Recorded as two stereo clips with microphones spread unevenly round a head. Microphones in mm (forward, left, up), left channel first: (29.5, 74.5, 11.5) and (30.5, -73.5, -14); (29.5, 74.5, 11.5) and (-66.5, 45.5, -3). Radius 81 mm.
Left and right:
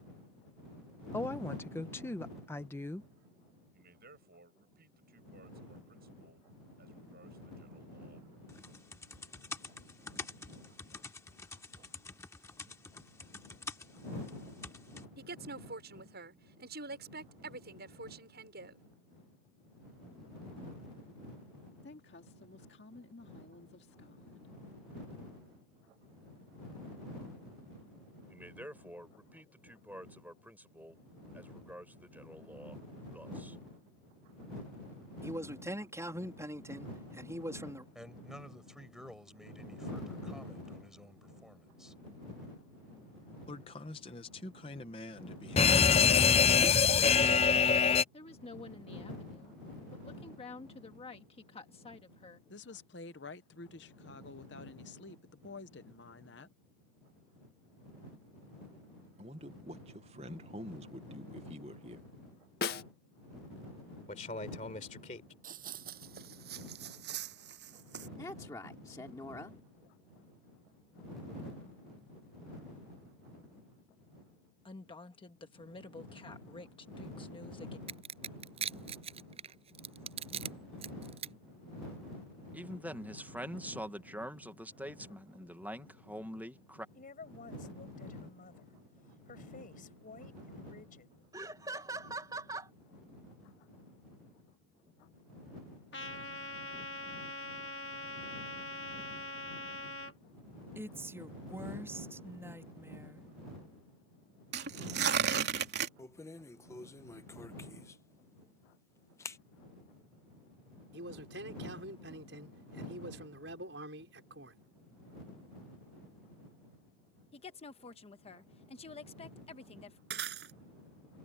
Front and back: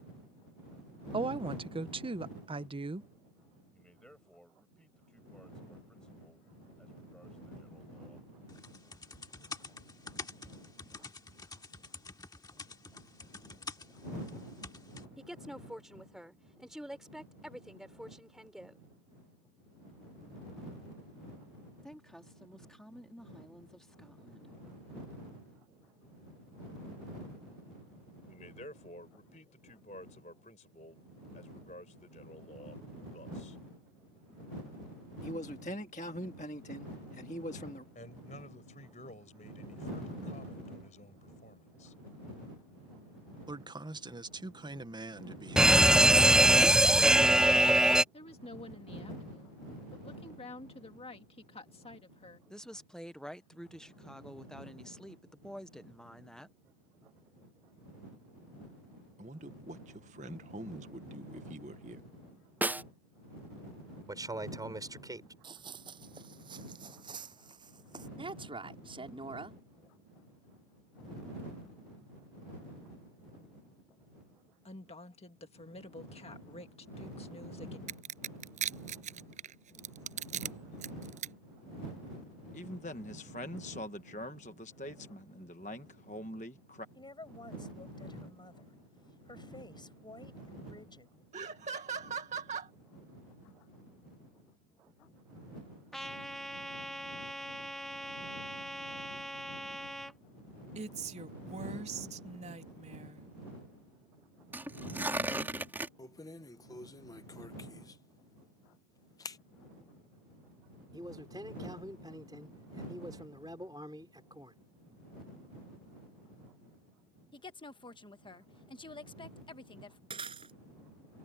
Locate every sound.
1.1 s a woman speaking: 160° left
3.7 s a man speaking: 70° right
8.5 s typing on a keyboard: 35° left
15.2 s a woman speaking: 75° right
21.8 s a woman speaking: 100° left
28.3 s a man speaking: 10° right
35.2 s a man speaking: 15° right
38.0 s a man speaking: straight ahead
43.5 s a man speaking: 150° left
45.6 s a fire alarm: 130° left
48.1 s a woman speaking: 40° left
52.5 s a woman speaking: 100° left
59.2 s a man speaking: 145° right
62.6 s a snare drum: 120° left
64.1 s a man speaking: 140° left
65.4 s running footsteps: 115° right; by 68.1 s 100° right
68.2 s a woman speaking: 160° left
74.7 s a woman speaking: 35° left
77.9 s a crack: 150° right
82.5 s a man speaking: 10° right
87.0 s a woman speaking: 60° left
91.3 s laughter: 160° right
95.9 s a trumpet: 100° left
100.8 s a woman speaking: 170° right
104.5 s tearing paper: 85° right
106.0 s keys jangling: 35° left
110.9 s a man speaking: 95° right
117.3 s a woman speaking: 50° left
120.1 s breaking glass: 105° right